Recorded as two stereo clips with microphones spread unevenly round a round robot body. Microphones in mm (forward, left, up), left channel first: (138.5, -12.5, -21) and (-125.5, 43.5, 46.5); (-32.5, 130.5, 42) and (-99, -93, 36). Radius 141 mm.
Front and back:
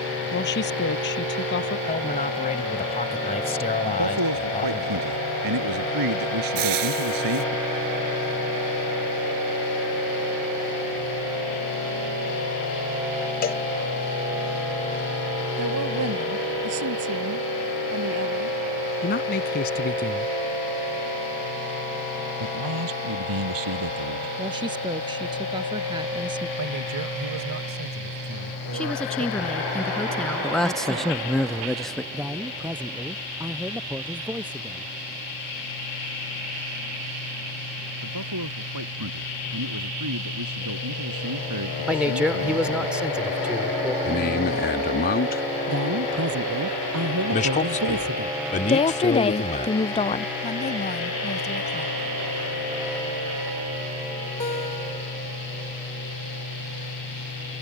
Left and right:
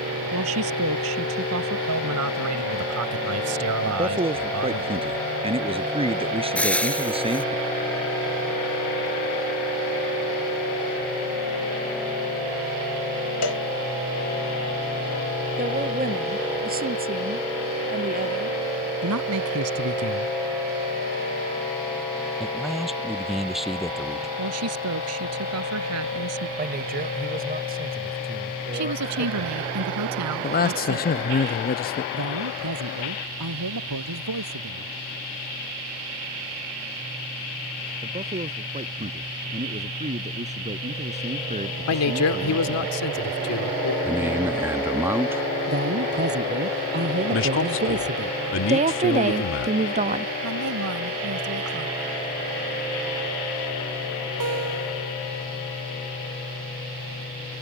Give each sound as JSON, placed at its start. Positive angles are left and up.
{"t": 0.3, "sound": "a woman speaking", "azimuth_deg": -65}
{"t": 1.9, "sound": "a man speaking", "azimuth_deg": -80}
{"t": 3.9, "sound": "a man speaking", "azimuth_deg": -175}
{"t": 6.5, "sound": "frying", "azimuth_deg": 160}
{"t": 13.4, "sound": "a cowbell", "azimuth_deg": 45}
{"t": 15.6, "sound": "a woman speaking", "azimuth_deg": -160}
{"t": 19.0, "sound": "a man speaking", "azimuth_deg": -70}
{"t": 22.4, "sound": "a man speaking", "azimuth_deg": 165}
{"t": 24.4, "sound": "a woman speaking", "azimuth_deg": -120}
{"t": 26.6, "sound": "a man speaking", "azimuth_deg": -155}
{"t": 28.7, "sound": "a woman speaking", "azimuth_deg": -100}
{"t": 30.4, "sound": "a man speaking", "azimuth_deg": 55}
{"t": 32.1, "sound": "a man speaking", "azimuth_deg": -110}
{"t": 38.0, "sound": "a man speaking", "azimuth_deg": -170}
{"t": 41.9, "sound": "a man speaking", "azimuth_deg": 80}
{"t": 44.0, "sound": "a man speaking", "azimuth_deg": -30}
{"t": 45.7, "sound": "a man speaking", "azimuth_deg": -150}
{"t": 47.3, "sound": "a man speaking", "azimuth_deg": 40}
{"t": 48.7, "sound": "a woman speaking", "azimuth_deg": -60}
{"t": 50.4, "sound": "a woman speaking", "azimuth_deg": -75}
{"t": 54.4, "sound": "a guitar", "azimuth_deg": -80}